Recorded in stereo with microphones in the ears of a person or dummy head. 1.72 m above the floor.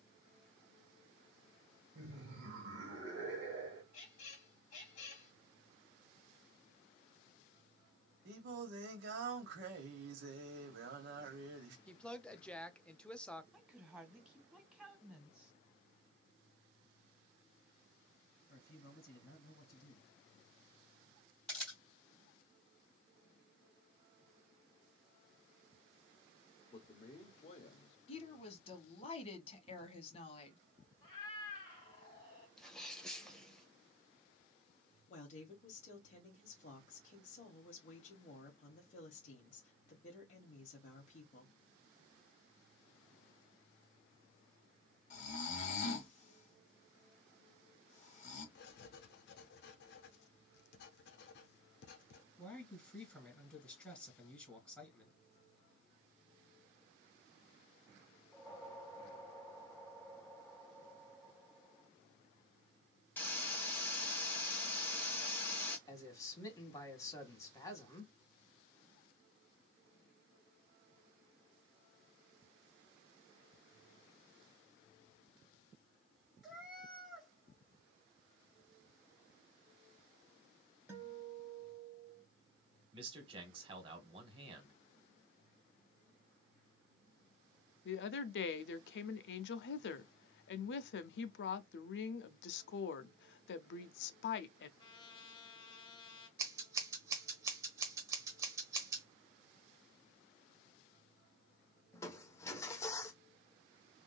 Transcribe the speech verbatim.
People think I'm crazy, but I'm not really. He plugged a jack into a socket. I could hardly keep my countenance. For a few moments, he did not know what to do. But the main plan... Peter was delighted to air his knowledge. While David was still tending his flocks, King Saul was waging war upon the Philistines, the bitter enemies of our people. Why are you free from it under the stress of unusual excitement? As if smitten by a sudden spasm. Mister Jenks held out one hand. The other day there came an angel hither, and with him he brought the ring of discord that breeds spite and...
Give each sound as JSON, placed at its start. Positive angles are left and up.
{"t": 1.9, "sound": "laughter", "side_deg": -70, "distance_m": 1.4}
{"t": 3.9, "sound": "a squeak", "side_deg": 45, "distance_m": 2.0}
{"t": 8.2, "sound": "singing", "side_deg": -70, "distance_m": 1.1}
{"t": 11.9, "sound": "a woman speaking", "side_deg": 10, "distance_m": 0.5}
{"t": 13.5, "sound": "a woman speaking", "side_deg": -5, "distance_m": 1.5}
{"t": 18.5, "sound": "a man speaking", "side_deg": 55, "distance_m": 2.0}
{"t": 21.5, "sound": "a camera shutter", "side_deg": 5, "distance_m": 2.5}
{"t": 26.7, "sound": "a man speaking", "side_deg": 40, "distance_m": 0.9}
{"t": 28.1, "sound": "a woman speaking", "side_deg": 35, "distance_m": 1.3}
{"t": 31.0, "sound": "a cat meowing", "side_deg": 25, "distance_m": 2.0}
{"t": 32.6, "sound": "a sneeze", "side_deg": 0, "distance_m": 0.7}
{"t": 35.1, "sound": "a woman speaking", "side_deg": 45, "distance_m": 1.2}
{"t": 45.1, "sound": "snoring", "side_deg": 40, "distance_m": 1.6}
{"t": 48.5, "sound": "writing", "side_deg": 70, "distance_m": 0.7}
{"t": 52.4, "sound": "a man speaking", "side_deg": 5, "distance_m": 2.5}
{"t": 58.3, "sound": "a whoosh", "side_deg": 10, "distance_m": 2.0}
{"t": 63.2, "sound": "a hiss", "side_deg": 10, "distance_m": 1.5}
{"t": 65.9, "sound": "a man speaking", "side_deg": 15, "distance_m": 1.8}
{"t": 76.4, "sound": "a cat meowing", "side_deg": 0, "distance_m": 1.8}
{"t": 80.9, "sound": "a guitar", "side_deg": -10, "distance_m": 1.6}
{"t": 82.9, "sound": "a man speaking", "side_deg": -30, "distance_m": 1.5}
{"t": 87.8, "sound": "a woman speaking", "side_deg": 70, "distance_m": 0.6}
{"t": 94.8, "sound": "a trumpet", "side_deg": 25, "distance_m": 1.3}
{"t": 96.4, "sound": "scissors", "side_deg": -20, "distance_m": 1.0}
{"t": 101.9, "sound": "crushing", "side_deg": 20, "distance_m": 0.8}